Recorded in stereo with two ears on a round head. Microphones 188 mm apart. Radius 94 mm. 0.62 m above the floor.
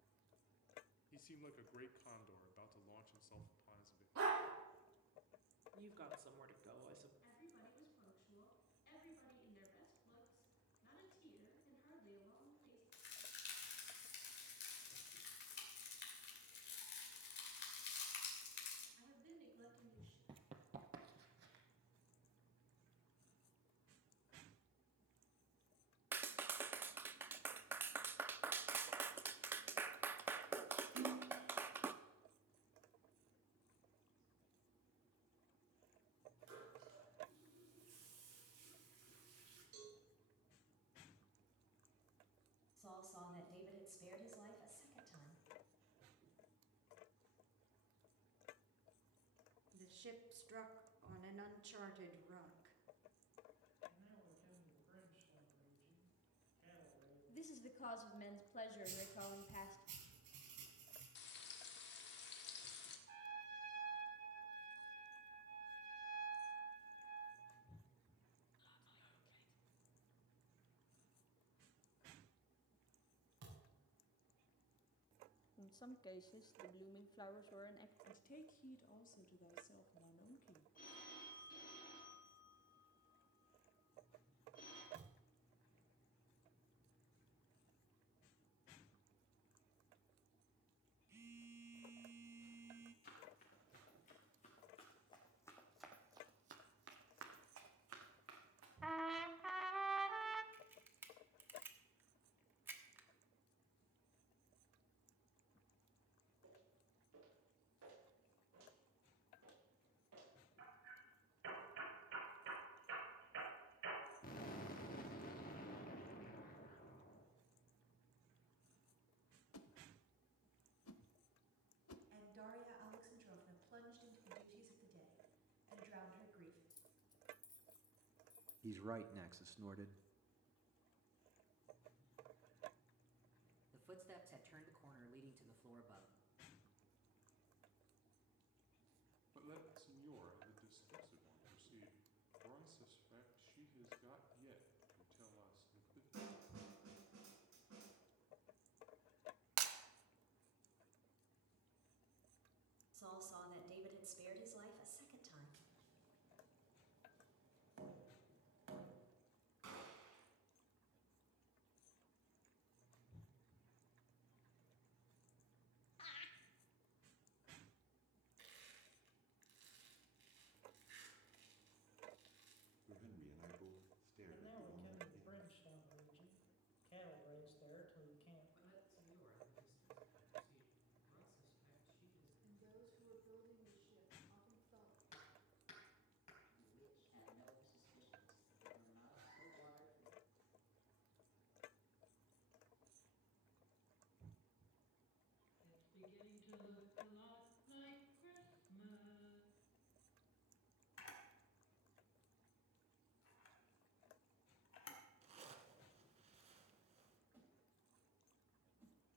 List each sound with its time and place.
1.1 s a man speaking: 40° left (ahead or behind), 0.8 m
4.2 s a dog barking: 85° right, 8.5 m
5.7 s a woman speaking: 45° right (ahead or behind), 1.4 m
7.2 s a woman speaking: 50° left (ahead or behind), 5.5 m
12.9 s a crack: 50° left (ahead or behind), 3 m
19.0 s a woman speaking: 70° right (ahead or behind), 5 m
20.3 s running footsteps: 25° right (ahead or behind), 1.1 m; by 21.6 s 60° right (ahead or behind), 2.5 m
26.1 s a clap: 10° right (ahead or behind), 0.6 m
30.9 s a splash: 70° right (ahead or behind), 7.5 m
37.2 s a running tap: 90° right, 8.5 m
39.7 s a cowbell: 75° right (ahead or behind), 6 m
42.8 s a woman speaking: 5° left (ahead or behind), 3.5 m
49.7 s a woman speaking: 55° right (ahead or behind), 1.8 m
53.9 s a man speaking: 65° right (ahead or behind), 4.5 m
57.3 s a woman speaking: 35° left (ahead or behind), 1.2 m
58.8 s writing: 65° right (ahead or behind), 7 m
61.1 s frying: 55° left (ahead or behind), 1.5 m
63.1 s a trumpet: 50° right (ahead or behind), 4 m
68.6 s whispering: 20° left (ahead or behind), 1.0 m
73.4 s a thud: 85° right, 6.5 m
75.6 s a woman speaking: 20° left (ahead or behind), 0.6 m
78.0 s a woman speaking: 40° left (ahead or behind), 0.9 m
80.8 s a phone ringing: 40° left (ahead or behind), 3.5 m
84.9 s a thud: 80° right, 5 m
91.1 s a phone buzzing: 15° right (ahead or behind), 0.7 m
93.0 s running footsteps: 45° left (ahead or behind), 4.5 m; by 98.7 s 80° right, 3.5 m
98.8 s a trumpet: centre (ahead or behind), 0.6 m
100.5 s a camera shutter: 10° right (ahead or behind), 1.2 m
106.4 s footsteps: 75° right (ahead or behind), 8 m; by 110.3 s 85° right, 10 m
110.6 s hammering: 70° right (ahead or behind), 7 m
114.2 s an explosion: 45° left (ahead or behind), 1.5 m
119.5 s a whoosh: 75° left (ahead or behind), 0.8 m
122.1 s a woman speaking: 45° right (ahead or behind), 3.5 m
126.7 s keys jangling: 20° left (ahead or behind), 1.3 m
128.6 s a man speaking: 15° right (ahead or behind), 0.6 m
133.7 s a man speaking: 10° right (ahead or behind), 1.1 m
139.3 s a man speaking: 20° right (ahead or behind), 1.4 m
146.1 s a snare drum: 75° right (ahead or behind), 7 m
149.6 s breaking glass: 80° right, 1.2 m
152.9 s a woman speaking: 75° right (ahead or behind), 2.5 m
155.5 s tapping: 65° right (ahead or behind), 3.5 m
159.6 s a gunshot: 75° right (ahead or behind), 3 m
166.0 s laughter: 30° left (ahead or behind), 0.8 m
168.4 s crushing: 55° right (ahead or behind), 3 m
172.9 s a man speaking: 35° right (ahead or behind), 1.3 m
174.3 s a man speaking: 30° left (ahead or behind), 2 m
178.6 s a man speaking: 60° left (ahead or behind), 5 m
182.4 s a woman speaking: 50° right (ahead or behind), 3 m
185.1 s hammering: 35° left (ahead or behind), 4 m
186.6 s a man speaking: 80° left, 5 m
189.1 s a cat meowing: 75° right (ahead or behind), 7.5 m
195.6 s singing: 60° left (ahead or behind), 3.5 m
201.0 s a camera shutter: 65° left (ahead or behind), 1.9 m
205.2 s a zipper: 30° right (ahead or behind), 1.6 m
207.3 s a whoosh: 10° right (ahead or behind), 3 m